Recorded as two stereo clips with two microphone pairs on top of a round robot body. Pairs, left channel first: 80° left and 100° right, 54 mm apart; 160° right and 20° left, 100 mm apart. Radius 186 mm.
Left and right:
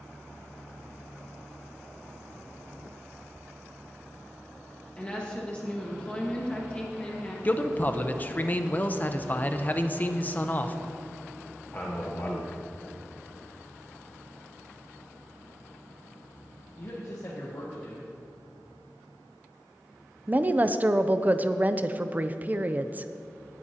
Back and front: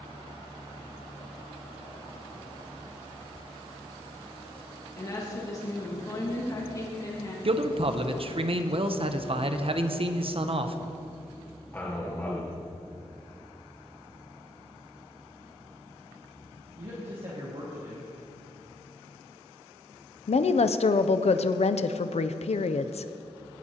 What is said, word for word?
And as to this new employment I've taken in hand... Fyodor Pavlovich remained well satisfied at having seen his son off. You just have your work to do. Many less durable goods are rented for brief periods.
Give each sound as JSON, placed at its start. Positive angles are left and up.
{"t": 5.0, "sound": "a woman speaking", "azimuth_deg": 145, "distance_m": 1.7}
{"t": 7.5, "sound": "a man speaking", "azimuth_deg": 30, "distance_m": 0.9}
{"t": 11.7, "sound": "a man speaking", "azimuth_deg": 125, "distance_m": 1.1}
{"t": 16.8, "sound": "a man speaking", "azimuth_deg": 50, "distance_m": 2.0}
{"t": 20.3, "sound": "a woman speaking", "azimuth_deg": -165, "distance_m": 0.6}